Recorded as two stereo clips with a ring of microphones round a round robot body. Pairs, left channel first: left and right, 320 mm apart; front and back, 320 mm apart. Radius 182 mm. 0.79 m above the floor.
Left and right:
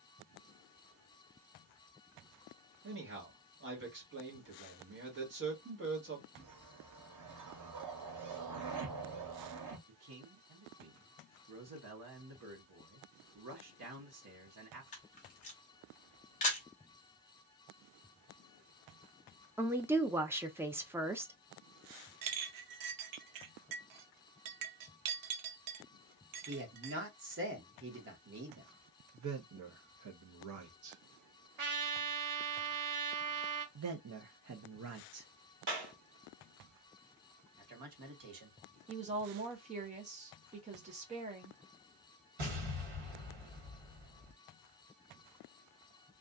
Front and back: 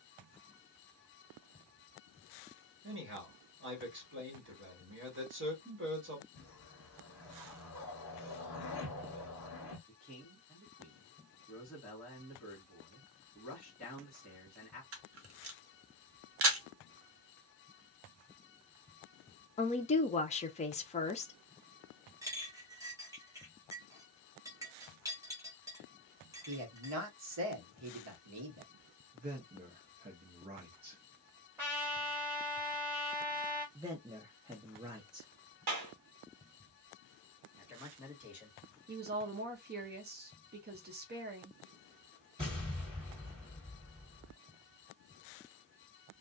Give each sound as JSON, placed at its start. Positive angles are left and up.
{"t": 2.8, "sound": "a man speaking", "azimuth_deg": -135, "distance_m": 1.5}
{"t": 6.3, "sound": "a whoosh", "azimuth_deg": -55, "distance_m": 1.1}
{"t": 9.9, "sound": "a man speaking", "azimuth_deg": -85, "distance_m": 1.0}
{"t": 14.9, "sound": "a camera shutter", "azimuth_deg": 150, "distance_m": 0.6}
{"t": 19.6, "sound": "a woman speaking", "azimuth_deg": -20, "distance_m": 0.6}
{"t": 22.2, "sound": "a clink", "azimuth_deg": -100, "distance_m": 0.6}
{"t": 26.5, "sound": "a man speaking", "azimuth_deg": -145, "distance_m": 1.1}
{"t": 29.1, "sound": "a man speaking", "azimuth_deg": -120, "distance_m": 0.7}
{"t": 31.6, "sound": "a trumpet", "azimuth_deg": -100, "distance_m": 1.8}
{"t": 33.8, "sound": "a man speaking", "azimuth_deg": -110, "distance_m": 0.6}
{"t": 35.7, "sound": "a clap", "azimuth_deg": -145, "distance_m": 1.1}
{"t": 37.6, "sound": "a man speaking", "azimuth_deg": -95, "distance_m": 1.4}
{"t": 38.9, "sound": "a woman speaking", "azimuth_deg": -145, "distance_m": 0.6}
{"t": 42.4, "sound": "an explosion", "azimuth_deg": -105, "distance_m": 1.6}